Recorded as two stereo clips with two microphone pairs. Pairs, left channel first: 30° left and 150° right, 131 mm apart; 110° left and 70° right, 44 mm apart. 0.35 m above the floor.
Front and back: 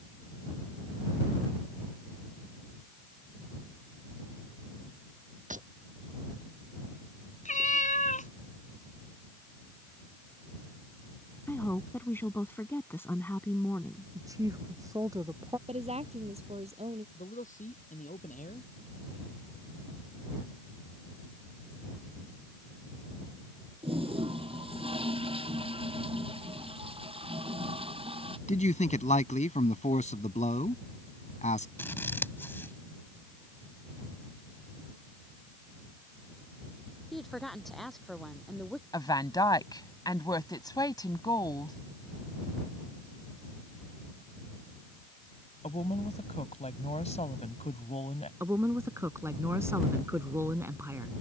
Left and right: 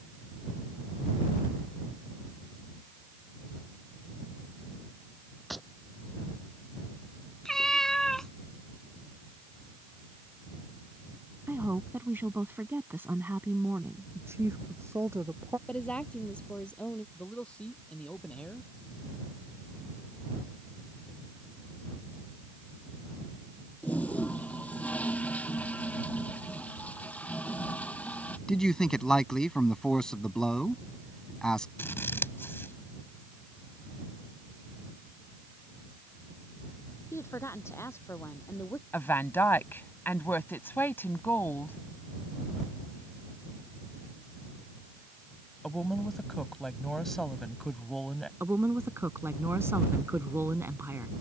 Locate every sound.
5.5 s tapping: 160° right
7.5 s a cat meowing: 30° left
11.5 s a woman speaking: 40° right
14.2 s a woman speaking: 85° right
15.7 s a woman speaking: 175° left
17.1 s a man speaking: 45° left
23.8 s a toilet flushing: 165° left
28.5 s a man speaking: 35° left
31.8 s scissors: 100° left
37.1 s a woman speaking: 120° left
38.9 s a woman speaking: 85° left
45.6 s a woman speaking: 25° left
48.4 s a woman speaking: 80° right